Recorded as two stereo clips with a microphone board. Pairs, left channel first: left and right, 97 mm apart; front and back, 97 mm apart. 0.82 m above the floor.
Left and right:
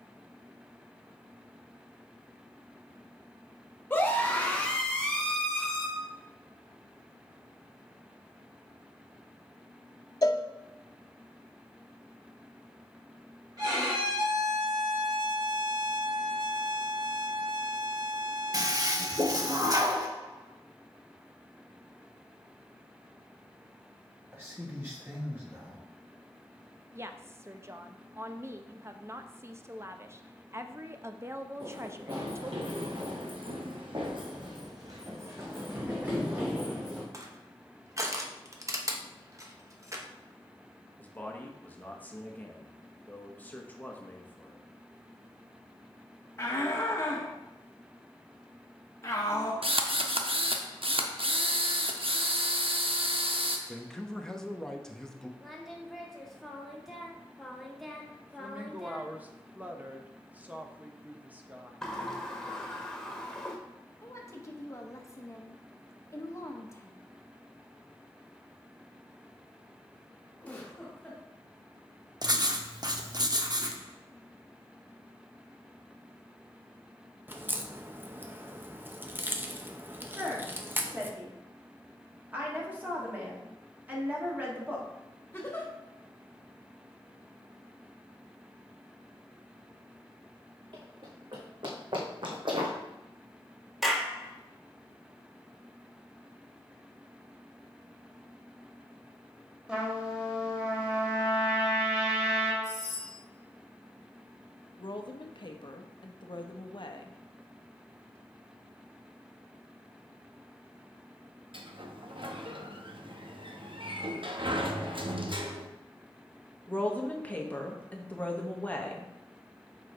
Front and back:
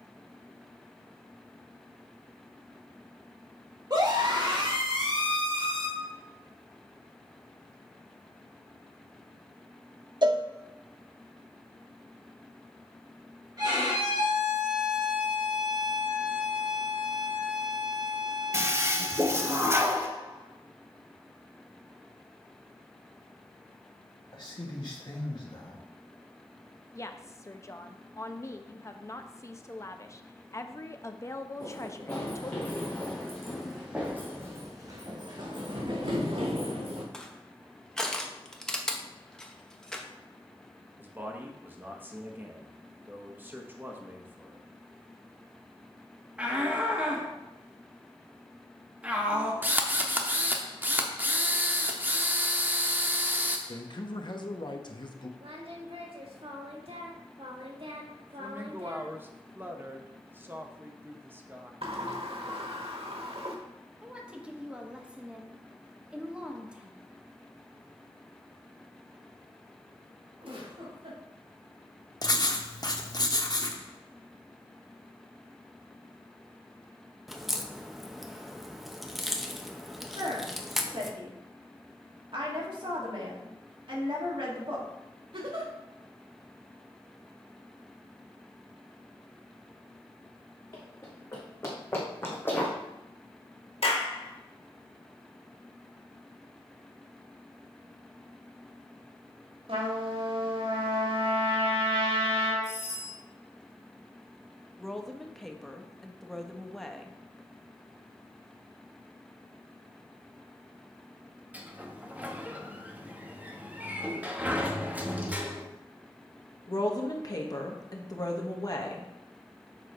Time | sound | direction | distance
3.9 | a scream | 150° left | 1.6 m
10.2 | a cowbell | 140° left | 0.6 m
13.6 | a violin | 135° right | 3 m
18.5 | a toilet flushing | 125° right | 0.9 m
24.3 | a man speaking | 25° right | 1.5 m
26.9 | a woman speaking | 40° right | 0.6 m
31.6 | running footsteps | 55° right | 3 m
37.1 | crushing | 75° right | 0.9 m
41.0 | a man speaking | 140° left | 1.0 m
46.4 | a shout | 115° left | 1.0 m
49.6 | a drill | 110° right | 0.8 m
53.7 | a man speaking | 10° left | 0.8 m
55.4 | singing | 175° left | 1.3 m
58.3 | a woman speaking | 145° right | 0.8 m
61.8 | a sliding door | 175° left | 1.2 m
64.0 | a woman speaking | 110° left | 0.9 m
70.4 | a giggle | 165° left | 2.5 m
72.2 | writing | 45° right | 0.7 m
77.3 | a crack | 95° right | 0.7 m
80.1 | a woman speaking | 160° right | 1.9 m
85.3 | a giggle | 160° left | 1.6 m
90.7 | running footsteps | 60° right | 3.5 m
93.8 | a clap | 5° right | 1.5 m
99.7 | a trumpet | 170° right | 2.5 m
102.6 | a doorbell | 135° right | 4 m
104.8 | a woman speaking | 85° left | 0.7 m
111.5 | a sliding door | 110° right | 0.7 m
116.7 | a woman speaking | 25° left | 1.1 m